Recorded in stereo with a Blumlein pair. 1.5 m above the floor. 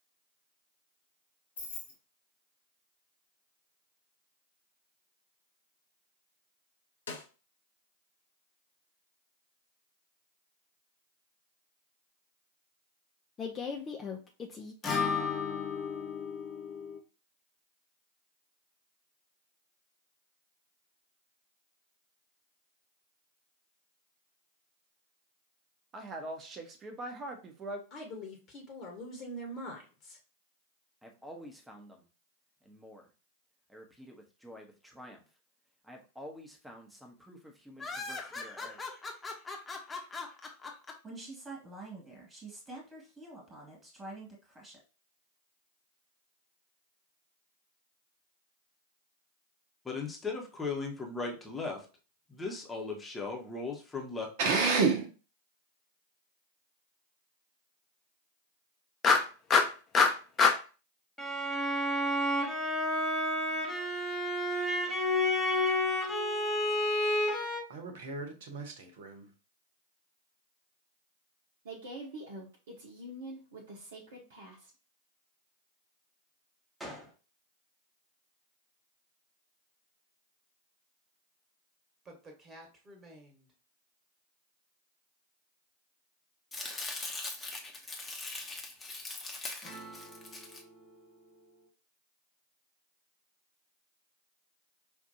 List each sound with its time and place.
1.6 s keys jangling: 70° left, 1.3 m
7.1 s a snare drum: 65° left, 0.8 m
13.4 s a woman speaking: 25° left, 0.5 m
14.8 s a guitar: 20° left, 0.9 m
25.9 s a woman speaking: 25° right, 0.9 m
27.9 s a woman speaking: 35° left, 1.1 m
31.0 s a man speaking: 5° right, 0.9 m
37.8 s laughter: 15° left, 1.0 m
41.0 s a woman speaking: 20° right, 1.7 m
49.9 s a man speaking: 10° left, 1.0 m
54.4 s a drill: 50° right, 0.9 m
59.0 s a clap: 25° left, 0.8 m
61.2 s a violin: 5° right, 1.4 m
67.7 s a man speaking: 55° right, 1.0 m
71.7 s a woman speaking: 55° right, 0.9 m
76.8 s a gunshot: 5° right, 1.1 m
82.0 s a woman speaking: 20° right, 1.4 m
86.5 s chopping: 15° left, 0.9 m
89.6 s a guitar: 30° left, 1.2 m